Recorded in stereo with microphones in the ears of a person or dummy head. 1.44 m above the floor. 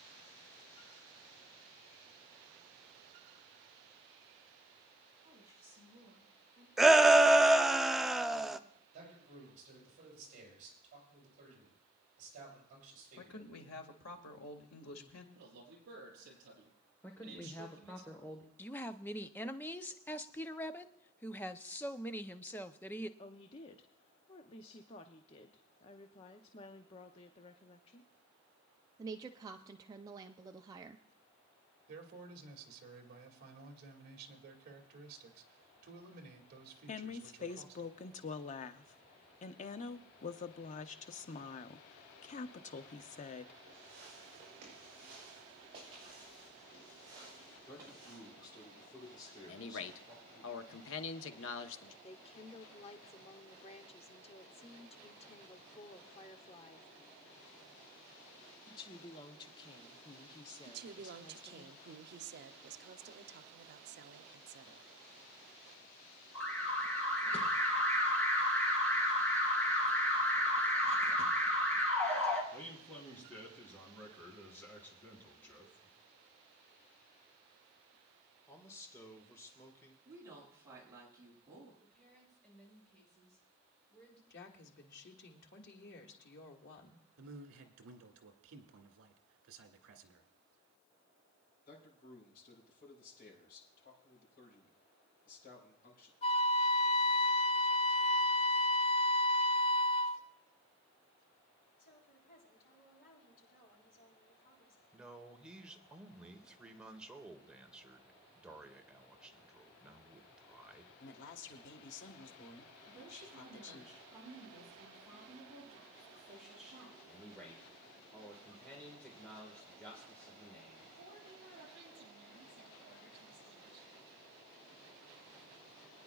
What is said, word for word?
Why couldn't we have a proper old English pin? What a lovely bird, said Tubby. Why couldn't we have a proper old... Do you have many enemies? Asked Peter Rabbit, who has so many himself that he... Oh, he did. Or at least he thought he did, I replied, smiling broadly at the recollection. The Major coughed and turned the lamp a little higher. Therefore it is necessary, by a final examination of their characteristics, to eliminate those features... Henry's face broke into a laugh, and Anna was obliged to smile. Capital, he said. At any rate, our companions acknowledged that they kindled lights among the branches until it seemed to be tangled full of fireflies. The two belonged to King, who he said... The two belonged to King, who he said was constantly talking about selling and selling. William Fleming's death is on record as accidental, Jeff. On the stove were smoking. We don't fight like you both. Parents, in many cases, word Jack has been shooting twenty years to your one. The moon had dwindled to a pinpoint of light beside the crescent earth. Doctor Groom stood at the foot of the stairs, talking with the clergyman, the stout and unctuous. No, he's only three months old, answered Daria Alexandrov. Now he had died. And at last her baby son was born. She thought that she... At any rate, our companions acknowledged the justice of the name.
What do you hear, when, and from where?
5.2 s a woman speaking: 20° right (ahead or behind), 4.5 m
6.8 s a shout: centre (ahead or behind), 0.6 m
8.9 s a man speaking: 45° right (ahead or behind), 9 m
13.2 s a man speaking: 80° left, 1.8 m
15.3 s a man speaking: 65° right (ahead or behind), 7 m
17.0 s a man speaking: 10° left (ahead or behind), 1.3 m
18.6 s a woman speaking: 15° left (ahead or behind), 0.6 m
23.2 s a woman speaking: 35° left (ahead or behind), 0.6 m
29.0 s a woman speaking: 20° right (ahead or behind), 0.5 m
31.9 s a man speaking: 55° right (ahead or behind), 2 m
36.9 s a woman speaking: 40° left (ahead or behind), 0.7 m
43.7 s footsteps: 45° right (ahead or behind), 7 m; by 48.2 s 15° right (ahead or behind), 8.5 m
47.7 s a man speaking: 25° left (ahead or behind), 4.5 m
49.5 s a man speaking: 80° left, 1.0 m
52.0 s a woman speaking: 30° left (ahead or behind), 0.8 m
58.7 s a woman speaking: 25° left (ahead or behind), 0.9 m
60.6 s a woman speaking: 55° right (ahead or behind), 0.7 m
66.3 s an alarm: 10° left (ahead or behind), 3 m
72.5 s a man speaking: 10° left (ahead or behind), 3.5 m
78.5 s a man speaking: 15° left (ahead or behind), 1.7 m
80.0 s a woman speaking: 20° right (ahead or behind), 7 m
81.8 s a woman speaking: 5° left (ahead or behind), 6.5 m
84.3 s a woman speaking: 65° left (ahead or behind), 1.8 m
87.2 s a man speaking: 80° right, 2 m
91.7 s a man speaking: 55° left (ahead or behind), 5 m
96.2 s a flute: 35° left (ahead or behind), 0.6 m
101.8 s a woman speaking: 50° left (ahead or behind), 7.5 m
104.9 s a man speaking: 5° right (ahead or behind), 1.1 m
111.0 s a man speaking: 65° left (ahead or behind), 1.4 m
112.8 s a woman speaking: 25° right (ahead or behind), 9 m
117.1 s a man speaking: 10° left (ahead or behind), 1.6 m
121.0 s a woman speaking: 70° right (ahead or behind), 7 m